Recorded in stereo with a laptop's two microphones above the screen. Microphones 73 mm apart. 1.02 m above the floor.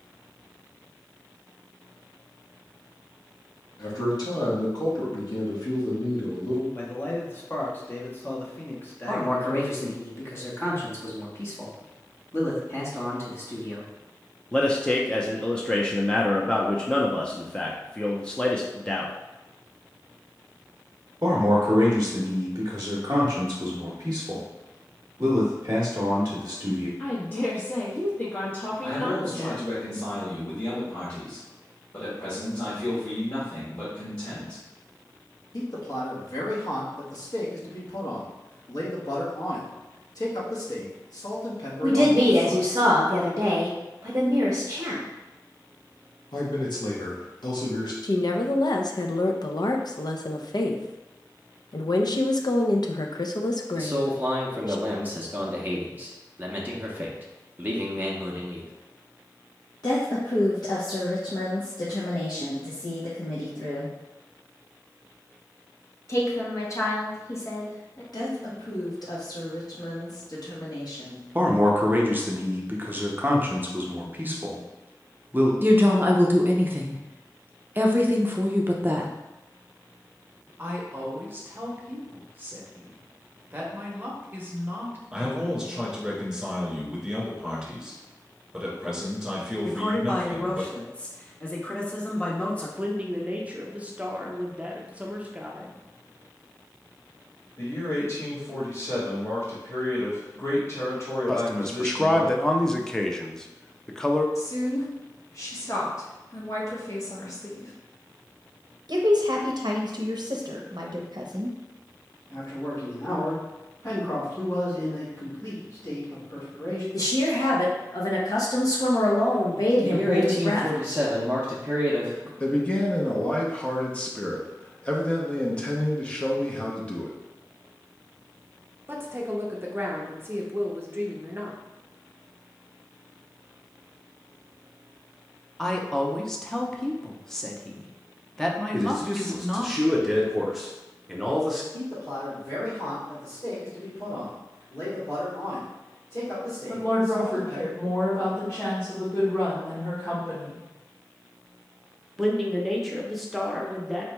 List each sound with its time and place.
3.8 s a man speaking: 60° left (ahead or behind), 1.3 m
6.8 s a man speaking: 25° left (ahead or behind), 1.0 m
9.1 s a man speaking: 35° left (ahead or behind), 1.4 m
14.5 s a man speaking: 10° left (ahead or behind), 0.5 m
21.2 s a man speaking: 45° right (ahead or behind), 0.8 m
27.0 s a woman speaking: 30° left (ahead or behind), 1.1 m
28.8 s a man speaking: 45° left (ahead or behind), 1.3 m
35.5 s a man speaking: 60° left (ahead or behind), 1.4 m
41.8 s a woman speaking: 50° right (ahead or behind), 0.7 m
46.3 s a man speaking: 75° left (ahead or behind), 1.2 m
48.0 s a woman speaking: 70° left (ahead or behind), 0.5 m
53.8 s a man speaking: 25° right (ahead or behind), 0.6 m
59.8 s a woman speaking: 65° left (ahead or behind), 0.8 m
66.1 s a woman speaking: 45° left (ahead or behind), 0.9 m
68.1 s a woman speaking: 60° left (ahead or behind), 1.5 m
71.3 s a man speaking: 25° right (ahead or behind), 0.6 m
75.6 s a woman speaking: 30° right (ahead or behind), 0.5 m
80.6 s a woman speaking: 25° right (ahead or behind), 0.9 m
85.1 s a man speaking: 10° right (ahead or behind), 1.6 m
89.6 s a man speaking: 15° left (ahead or behind), 1.1 m
92.8 s a man speaking: 20° right (ahead or behind), 0.6 m
97.6 s a man speaking: 45° left (ahead or behind), 1.7 m
101.3 s a man speaking: 5° left (ahead or behind), 0.6 m
104.3 s a woman speaking: 50° left (ahead or behind), 1.1 m
108.9 s a woman speaking: 70° right (ahead or behind), 0.6 m
112.3 s a man speaking: 50° left (ahead or behind), 1.8 m
116.9 s a woman speaking: 55° left (ahead or behind), 1.2 m
119.8 s a man speaking: 30° right (ahead or behind), 0.6 m
122.4 s a man speaking: 15° left (ahead or behind), 0.6 m
128.9 s a woman speaking: 30° right (ahead or behind), 0.7 m
135.6 s a woman speaking: 5° left (ahead or behind), 0.6 m
138.7 s a man speaking: 5° right (ahead or behind), 0.9 m
141.7 s a man speaking: 65° left (ahead or behind), 2 m
146.7 s a woman speaking: 45° left (ahead or behind), 1.3 m
152.2 s a man speaking: centre (ahead or behind), 0.9 m